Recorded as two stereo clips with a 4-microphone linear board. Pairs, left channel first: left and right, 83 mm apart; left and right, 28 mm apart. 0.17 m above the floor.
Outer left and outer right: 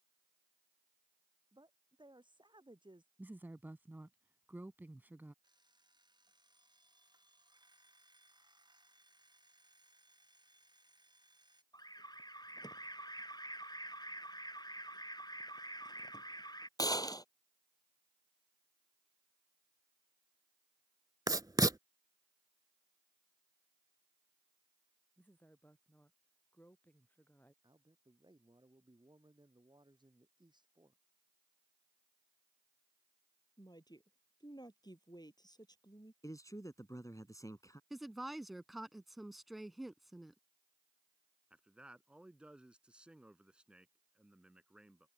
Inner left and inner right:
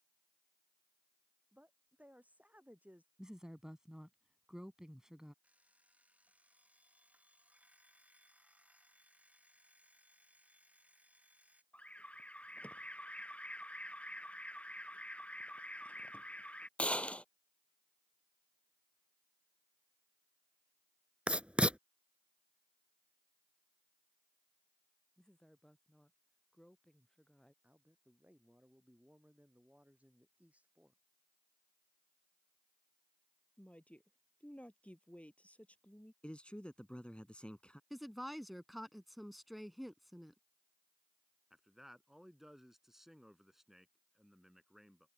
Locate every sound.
1.5 s a woman speaking: 70° right (ahead or behind)
3.2 s a woman speaking: 25° right (ahead or behind)
5.4 s an alarm clock: 60° right (ahead or behind)
11.7 s an alarm: 55° left (ahead or behind)
16.8 s a gunshot: 50° left (ahead or behind)
21.3 s writing: 50° right (ahead or behind)
25.2 s a woman speaking: 20° left (ahead or behind)
27.6 s a man speaking: 65° right (ahead or behind)
33.6 s a woman speaking: 55° left (ahead or behind)
36.2 s a man speaking: 45° left (ahead or behind)
37.9 s a woman speaking: centre (ahead or behind)
41.5 s a man speaking: 10° right (ahead or behind)